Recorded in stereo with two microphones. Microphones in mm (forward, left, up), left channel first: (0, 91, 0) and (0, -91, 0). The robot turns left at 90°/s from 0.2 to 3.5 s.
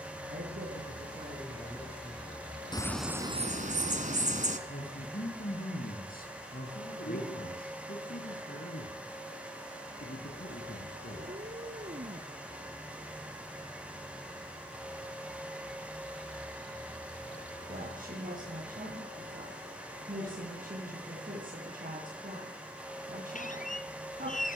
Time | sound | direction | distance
0.3 | a man speaking | 65° right | 5.5 m
2.7 | a bird | 25° left | 2.5 m
4.7 | a woman speaking | 55° left (ahead or behind) | 6 m
6.8 | a man speaking | 70° left (ahead or behind) | 4.5 m
11.2 | a cat meowing | 40° right (ahead or behind) | 2 m
17.7 | a woman speaking | 50° right (ahead or behind) | 9.5 m
23.4 | a squeak | 45° left (ahead or behind) | 1.1 m